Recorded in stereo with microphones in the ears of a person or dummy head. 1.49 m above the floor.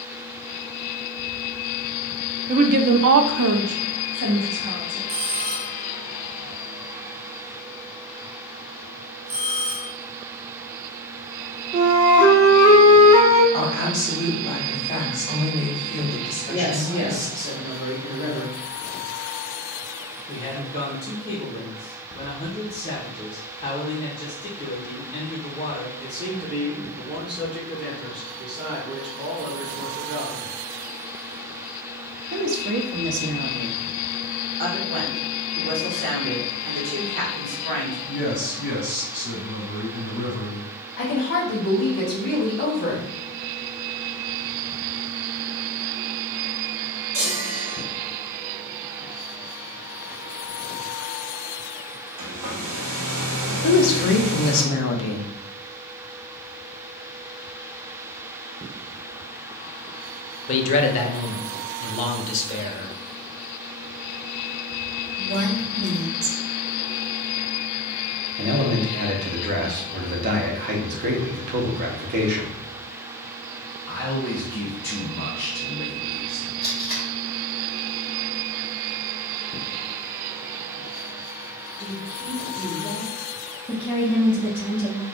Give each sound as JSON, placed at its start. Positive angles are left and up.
{"t": 2.5, "sound": "a woman speaking", "side_deg": -40, "distance_m": 0.5}
{"t": 5.1, "sound": "a bell", "side_deg": -35, "distance_m": 0.6}
{"t": 11.7, "sound": "a flute", "side_deg": -15, "distance_m": 0.7}
{"t": 13.5, "sound": "a woman speaking", "side_deg": 15, "distance_m": 1.1}
{"t": 16.5, "sound": "a man speaking", "side_deg": -20, "distance_m": 1.1}
{"t": 20.3, "sound": "a man speaking", "side_deg": 25, "distance_m": 0.8}
{"t": 26.0, "sound": "a man speaking", "side_deg": -30, "distance_m": 0.9}
{"t": 32.3, "sound": "a woman speaking", "side_deg": -60, "distance_m": 0.6}
{"t": 34.6, "sound": "a woman speaking", "side_deg": -50, "distance_m": 1.2}
{"t": 38.1, "sound": "a man speaking", "side_deg": -60, "distance_m": 1.6}
{"t": 41.0, "sound": "a woman speaking", "side_deg": 55, "distance_m": 0.9}
{"t": 47.1, "sound": "a chime", "side_deg": -45, "distance_m": 1.3}
{"t": 52.2, "sound": "a hair dryer", "side_deg": -70, "distance_m": 0.7}
{"t": 53.6, "sound": "a woman speaking", "side_deg": 65, "distance_m": 0.6}
{"t": 60.5, "sound": "a man speaking", "side_deg": 40, "distance_m": 0.6}
{"t": 65.2, "sound": "a woman speaking", "side_deg": -75, "distance_m": 0.9}
{"t": 68.4, "sound": "a man speaking", "side_deg": -55, "distance_m": 0.7}
{"t": 73.9, "sound": "a man speaking", "side_deg": 10, "distance_m": 0.5}
{"t": 76.6, "sound": "tape being pulled", "side_deg": -5, "distance_m": 1.2}
{"t": 81.8, "sound": "a woman speaking", "side_deg": 0, "distance_m": 0.9}
{"t": 83.7, "sound": "a woman speaking", "side_deg": 5, "distance_m": 0.6}